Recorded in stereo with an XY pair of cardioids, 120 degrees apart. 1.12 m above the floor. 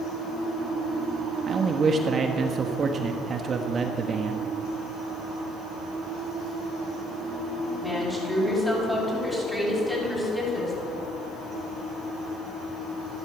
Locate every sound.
1.5 s a man speaking: 40° right, 1.2 m
7.8 s a woman speaking: 5° left, 7.5 m